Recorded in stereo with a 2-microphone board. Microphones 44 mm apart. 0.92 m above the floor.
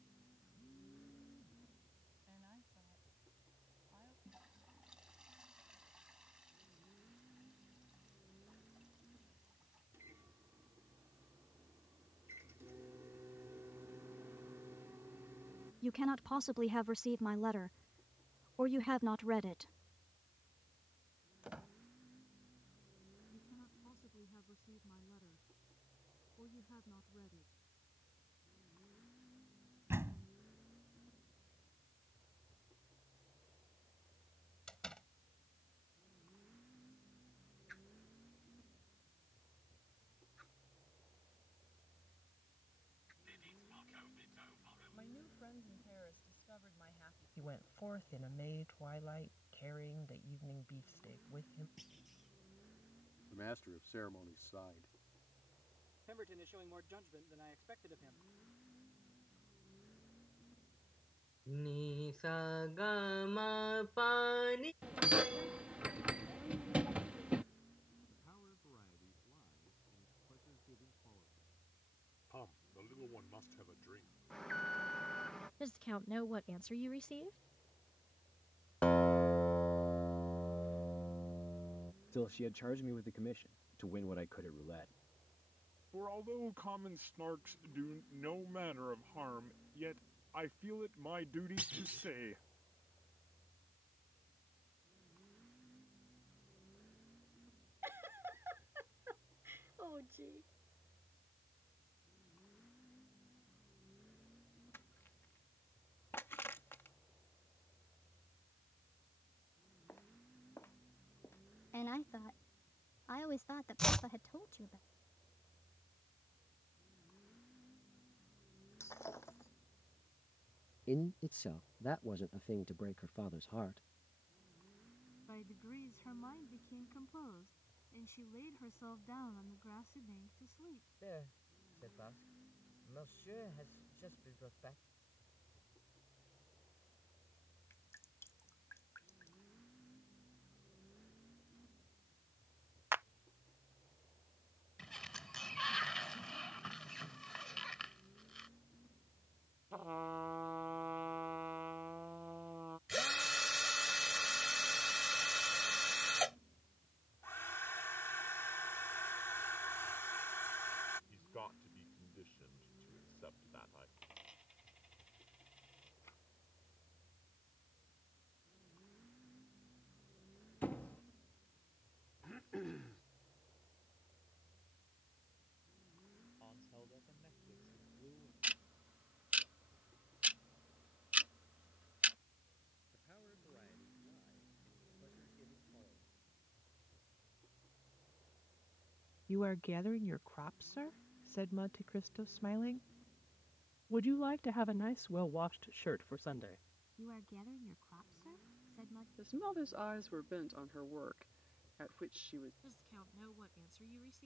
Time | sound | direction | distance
0.5 | a phone buzzing | 70° left (ahead or behind) | ?
2.3 | a woman speaking | 45° right (ahead or behind) | ?
4.2 | a toilet flushing | 15° right (ahead or behind) | ?
9.9 | a microwave | 70° right (ahead or behind) | ?
15.8 | a woman speaking | 10° right (ahead or behind) | ?
21.4 | a squeak | 30° right (ahead or behind) | ?
23.3 | a woman speaking | 75° left (ahead or behind) | ?
29.9 | a door slam | 65° right (ahead or behind) | ?
34.7 | a door slam | 20° left (ahead or behind) | ?
37.7 | a whoosh | centre (ahead or behind) | ?
43.2 | whispering | 25° right (ahead or behind) | ?
44.9 | a woman speaking | 35° left (ahead or behind) | ?
47.4 | a woman speaking | 60° left (ahead or behind) | ?
51.8 | a clunk | 5° right (ahead or behind) | ?
53.3 | a man speaking | 70° left (ahead or behind) | ?
56.1 | a man speaking | 65° right (ahead or behind) | ?
61.5 | singing | 15° left (ahead or behind) | ?
64.8 | a bell | 30° right (ahead or behind) | ?
68.1 | a man speaking | 80° left | ?
72.3 | a man speaking | 75° left (ahead or behind) | ?
74.3 | an alarm | 10° left (ahead or behind) | ?
75.6 | a woman speaking | 20° left (ahead or behind) | ?
78.8 | a guitar | 30° left (ahead or behind) | ?
82.1 | a man speaking | 75° left (ahead or behind) | ?
85.9 | a man speaking | 50° right (ahead or behind) | ?
91.6 | a clunk | 35° right (ahead or behind) | ?
97.8 | a giggle | 65° right (ahead or behind) | ?
104.7 | crushing | 60° left (ahead or behind) | ?
109.9 | footsteps | 65° left (ahead or behind) | ?
111.7 | a woman speaking | 65° left (ahead or behind) | ?
113.8 | chopping | 15° left (ahead or behind) | ?
118.8 | breaking glass | 80° left | ?
120.9 | a man speaking | 35° left (ahead or behind) | ?
125.3 | a woman speaking | 75° left (ahead or behind) | ?
131.0 | a man speaking | 60° left (ahead or behind) | ?
137.7 | dripping | 70° left (ahead or behind) | ?
142.9 | a clap | 55° right (ahead or behind) | ?
144.8 | a sliding door | 10° left (ahead or behind) | ?
149.7 | a trumpet | 35° right (ahead or behind) | ?
152.9 | a drill | 5° right (ahead or behind) | ?
157.2 | a hair dryer | 65° left (ahead or behind) | ?
161.1 | a man speaking | 40° left (ahead or behind) | ?
164.0 | a dropped coin | 20° right (ahead or behind) | ?
166.0 | a thud | 70° left (ahead or behind) | ?
170.6 | a squeak | 45° left (ahead or behind) | ?
172.2 | throat clearing | 10° left (ahead or behind) | ?
176.4 | a man speaking | 25° left (ahead or behind) | ?
178.4 | ticking | 35° right (ahead or behind) | ?
182.9 | a man speaking | 15° left (ahead or behind) | ?
189.3 | a woman speaking | 55° left (ahead or behind) | ?
193.9 | a woman speaking | 55° left (ahead or behind) | ?
197.0 | a woman speaking | 10° right (ahead or behind) | ?
199.2 | a woman speaking | 25° right (ahead or behind) | ?
202.6 | a woman speaking | centre (ahead or behind) | ?